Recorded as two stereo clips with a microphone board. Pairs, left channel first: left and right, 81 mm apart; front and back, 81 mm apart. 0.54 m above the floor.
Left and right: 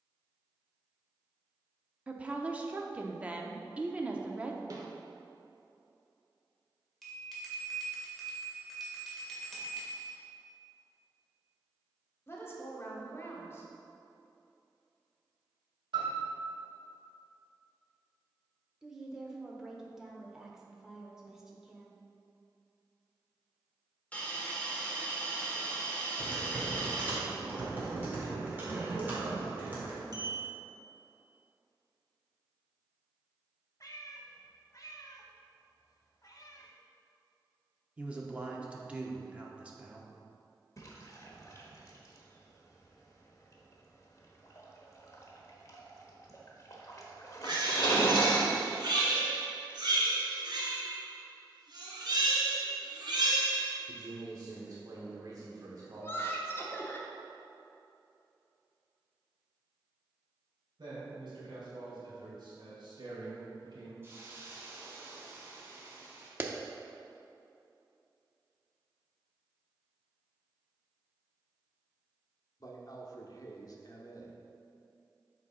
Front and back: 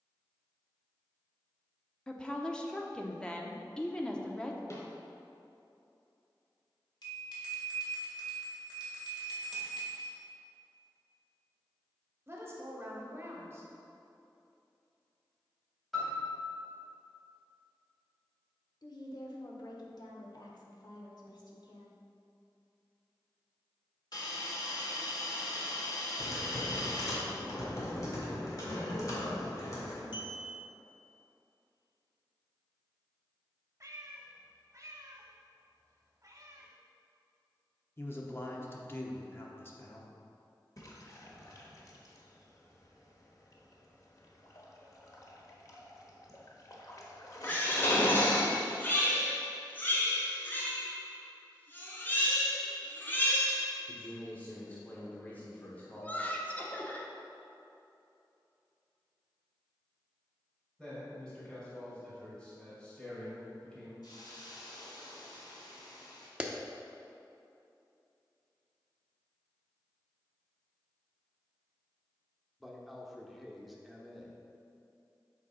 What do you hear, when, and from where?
2.1 s a woman speaking: 55° right, 0.6 m
4.7 s a snare drum: 50° right, 1.2 m
7.0 s a bell: straight ahead, 1.9 m
12.3 s a woman speaking: 135° left, 1.2 m
15.9 s a piano: 90° right, 2.5 m
18.8 s a woman speaking: 5° right, 1.2 m
24.1 s a hiss: 20° left, 1.2 m
26.2 s typing on a keyboard: 30° right, 1.7 m
30.1 s a clink: 120° right, 1.4 m
33.8 s a cat meowing: 135° left, 1.0 m
38.0 s a man speaking: 25° right, 0.9 m
40.8 s a splash: 40° left, 1.0 m
47.4 s a bird: 65° right, 1.5 m
53.9 s a man speaking: 65° right, 1.1 m
56.0 s laughter: 55° left, 0.9 m
60.8 s a man speaking: 80° right, 2 m
64.0 s a hiss: 30° right, 1.6 m
66.4 s a clap: 125° right, 0.6 m
72.6 s a man speaking: 90° left, 0.9 m